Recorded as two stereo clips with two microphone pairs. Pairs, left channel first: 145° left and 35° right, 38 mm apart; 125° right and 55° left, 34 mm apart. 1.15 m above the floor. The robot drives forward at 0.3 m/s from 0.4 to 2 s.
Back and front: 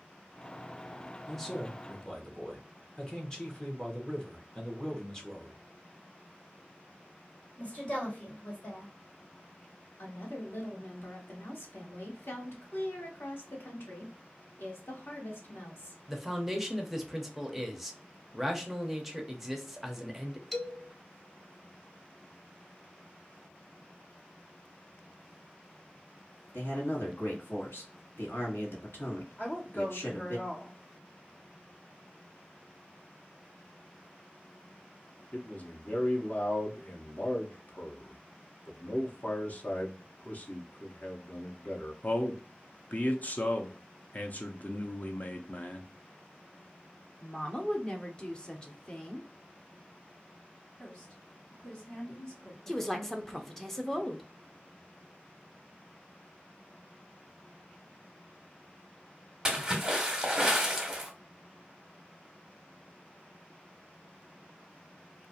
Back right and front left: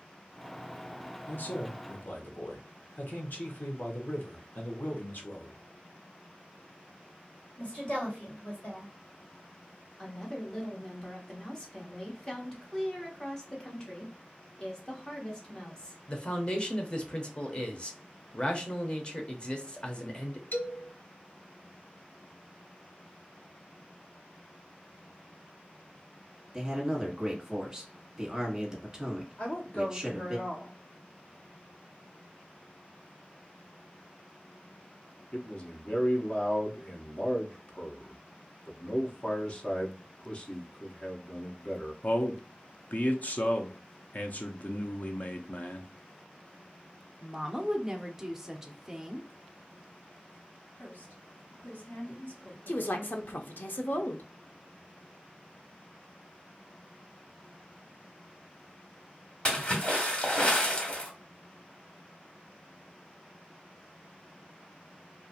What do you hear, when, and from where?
1.3 s a man speaking: 125° right, 0.8 m; by 5.6 s 140° right, 0.9 m
7.6 s a woman speaking: 160° right, 1.9 m
10.0 s a woman speaking: 170° left, 1.1 m
16.1 s a man speaking: 105° right, 0.6 m
20.5 s a man speaking: 125° right, 1.1 m
26.5 s a man speaking: 135° left, 1.3 m
29.4 s a woman speaking: 175° right, 1.5 m
35.3 s a man speaking: 170° right, 0.7 m
42.0 s a man speaking: 160° right, 0.6 m
47.2 s a woman speaking: 120° left, 0.5 m
50.8 s a woman speaking: 140° right, 1.7 m
52.7 s a woman speaking: 130° right, 0.6 m
59.5 s a splash: 100° right, 0.9 m